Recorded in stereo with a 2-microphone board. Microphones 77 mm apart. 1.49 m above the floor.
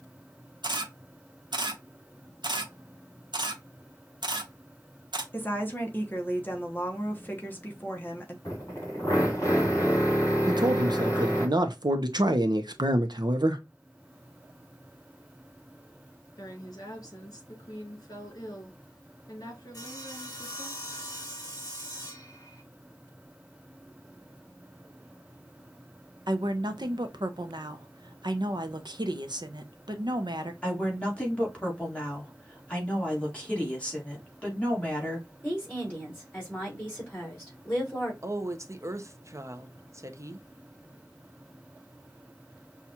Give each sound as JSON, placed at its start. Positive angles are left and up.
{"t": 0.6, "sound": "a camera shutter", "side_deg": -75, "distance_m": 0.8}
{"t": 5.3, "sound": "a woman speaking", "side_deg": 25, "distance_m": 1.0}
{"t": 8.4, "sound": "a drill", "side_deg": 40, "distance_m": 3.0}
{"t": 10.5, "sound": "a man speaking", "side_deg": -65, "distance_m": 0.7}
{"t": 16.4, "sound": "a woman speaking", "side_deg": 50, "distance_m": 2.0}
{"t": 19.7, "sound": "sawing", "side_deg": 50, "distance_m": 1.9}
{"t": 26.3, "sound": "a woman speaking", "side_deg": -70, "distance_m": 0.7}
{"t": 30.6, "sound": "a woman speaking", "side_deg": 15, "distance_m": 2.0}
{"t": 35.4, "sound": "a woman speaking", "side_deg": 25, "distance_m": 3.5}
{"t": 38.2, "sound": "a woman speaking", "side_deg": -40, "distance_m": 0.6}